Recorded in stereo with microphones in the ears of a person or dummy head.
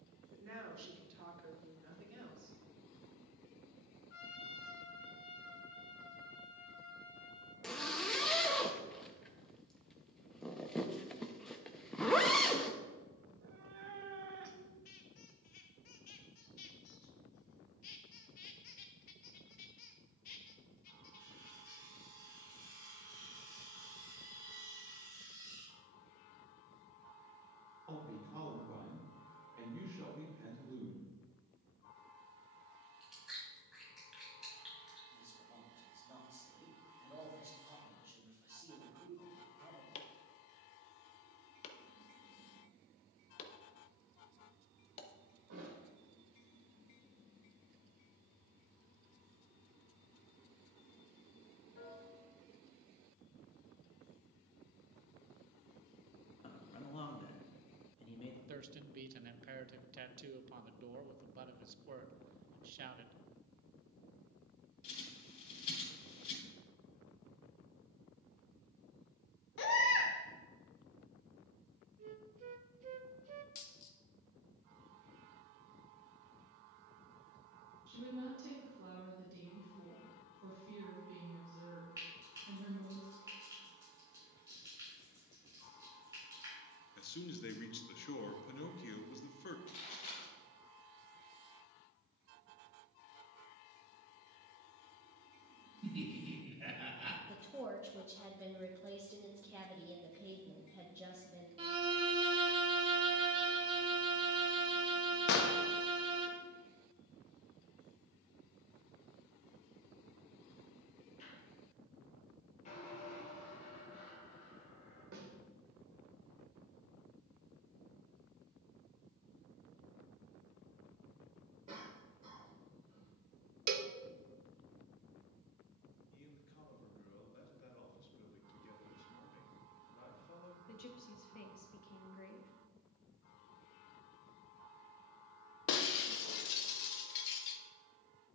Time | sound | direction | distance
0.3 | a woman speaking | 90° right | 3 m
4.1 | a trumpet | 65° left (ahead or behind) | 1.6 m
7.6 | a zipper | 5° left (ahead or behind) | 0.7 m
13.2 | a cat meowing | 55° right (ahead or behind) | 0.7 m
14.8 | a squeak | 55° left (ahead or behind) | 0.5 m
21.2 | cutlery clinking | 15° right (ahead or behind) | 2 m
27.9 | a man speaking | 15° right (ahead or behind) | 3 m
33.0 | chewing | centre (ahead or behind) | 2 m
35.1 | a man speaking | 15° right (ahead or behind) | 3 m
40.0 | chopping | 40° left (ahead or behind) | 0.8 m
45.5 | a thud | 70° right (ahead or behind) | 3 m
51.8 | a piano | 80° left | 3 m
56.4 | a man speaking | 30° left (ahead or behind) | 0.7 m
58.5 | a man speaking | 50° right (ahead or behind) | 0.5 m
64.8 | a bird | 35° left (ahead or behind) | 2.5 m
69.6 | a baby crying | 70° left (ahead or behind) | 1.5 m
72.0 | a flute | 45° right (ahead or behind) | 0.6 m
73.5 | a dropped coin | 55° left (ahead or behind) | 0.8 m
77.9 | a woman speaking | 65° right (ahead or behind) | 2 m
82.0 | frying | 15° right (ahead or behind) | 4 m
87.0 | a man speaking | 45° left (ahead or behind) | 0.7 m
89.7 | a pop | 45° left (ahead or behind) | 3.5 m
95.8 | laughter | 35° right (ahead or behind) | 1.6 m
97.3 | a woman speaking | 10° right (ahead or behind) | 0.9 m
101.6 | a violin | 30° right (ahead or behind) | 1.4 m
105.3 | an explosion | 65° left (ahead or behind) | 0.7 m
111.2 | a squeak | 45° left (ahead or behind) | 3.5 m
115.1 | a snare drum | 55° right (ahead or behind) | 1.6 m
121.7 | a cough | 40° right (ahead or behind) | 3.5 m
123.7 | a cowbell | 50° right (ahead or behind) | 0.6 m
126.1 | a man speaking | 55° left (ahead or behind) | 1.7 m
130.7 | a woman speaking | 45° left (ahead or behind) | 0.9 m
135.7 | breaking glass | 70° left (ahead or behind) | 0.7 m